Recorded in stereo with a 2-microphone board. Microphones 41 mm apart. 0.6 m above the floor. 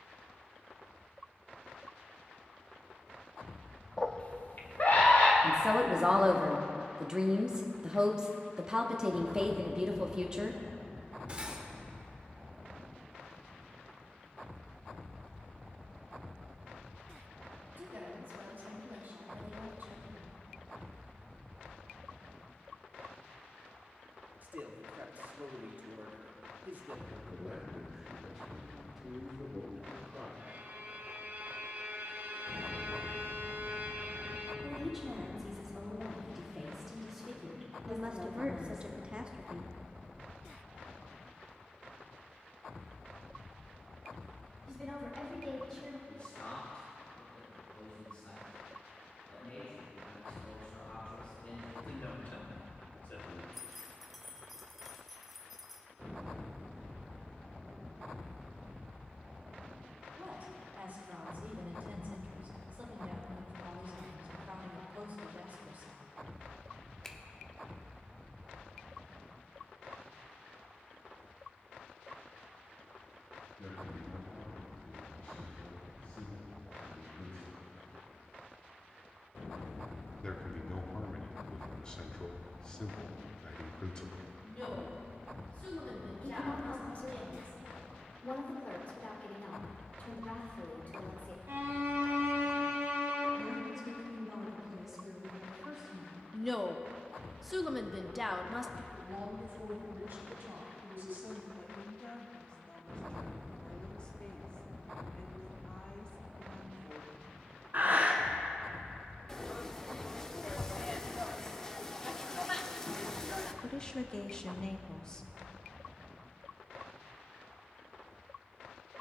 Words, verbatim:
And so it was all over. The dreams, the hopes, the palpitating faith in a beautiful future. Still, he crept slowly toward her. His When each man sees his own life defaced and disfigured, we must avert such a catastrophe. He's been over every day at church. He stopped. Closing sight. But nature did not expose her objects in the kingdom temple. What? Asked Franzi with intense interest, slipping down one of Polly's arms and crowding up close to Jasper's side. There can be no harmony without a central, simple, guiding principle. No. You cannot help observing this. One of the clerks, without getting up, turned wrathfully to Alexia. No. Suleiman bin Daud must be. Long before he reached the top, he was asleep by the darkness that was a little space, and with eyes blindfolded. British Legation, Naples.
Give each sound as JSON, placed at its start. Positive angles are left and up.
{"t": 4.0, "sound": "a scream", "side_deg": 10, "distance_m": 0.6}
{"t": 5.4, "sound": "a woman speaking", "side_deg": -20, "distance_m": 0.7}
{"t": 11.3, "sound": "cutlery clinking", "side_deg": -30, "distance_m": 1.0}
{"t": 17.8, "sound": "a woman speaking", "side_deg": -60, "distance_m": 2.5}
{"t": 24.4, "sound": "a man speaking", "side_deg": -45, "distance_m": 1.1}
{"t": 27.1, "sound": "a man speaking", "side_deg": -5, "distance_m": 3.0}
{"t": 30.4, "sound": "a violin", "side_deg": -55, "distance_m": 1.3}
{"t": 34.6, "sound": "a woman speaking", "side_deg": 0, "distance_m": 1.3}
{"t": 37.9, "sound": "a woman speaking", "side_deg": -25, "distance_m": 0.7}
{"t": 44.7, "sound": "a woman speaking", "side_deg": 15, "distance_m": 4.0}
{"t": 46.1, "sound": "a man speaking", "side_deg": 35, "distance_m": 3.5}
{"t": 51.8, "sound": "a man speaking", "side_deg": 50, "distance_m": 3.0}
{"t": 53.5, "sound": "keys jangling", "side_deg": 0, "distance_m": 0.8}
{"t": 60.1, "sound": "a woman speaking", "side_deg": -45, "distance_m": 3.0}
{"t": 67.0, "sound": "a finger snap", "side_deg": 15, "distance_m": 0.8}
{"t": 73.6, "sound": "a man speaking", "side_deg": 65, "distance_m": 3.5}
{"t": 80.2, "sound": "a man speaking", "side_deg": 25, "distance_m": 1.0}
{"t": 84.4, "sound": "a woman speaking", "side_deg": 40, "distance_m": 3.5}
{"t": 86.2, "sound": "a woman speaking", "side_deg": 40, "distance_m": 1.8}
{"t": 91.5, "sound": "a violin", "side_deg": -80, "distance_m": 1.2}
{"t": 93.4, "sound": "a woman speaking", "side_deg": -5, "distance_m": 3.5}
{"t": 96.3, "sound": "a woman speaking", "side_deg": 0, "distance_m": 0.6}
{"t": 98.9, "sound": "a woman speaking", "side_deg": -55, "distance_m": 3.5}
{"t": 101.5, "sound": "a woman speaking", "side_deg": 25, "distance_m": 1.0}
{"t": 107.7, "sound": "breathing", "side_deg": -55, "distance_m": 1.2}
{"t": 109.3, "sound": "frying", "side_deg": 15, "distance_m": 0.5}
{"t": 113.6, "sound": "a woman speaking", "side_deg": 20, "distance_m": 0.6}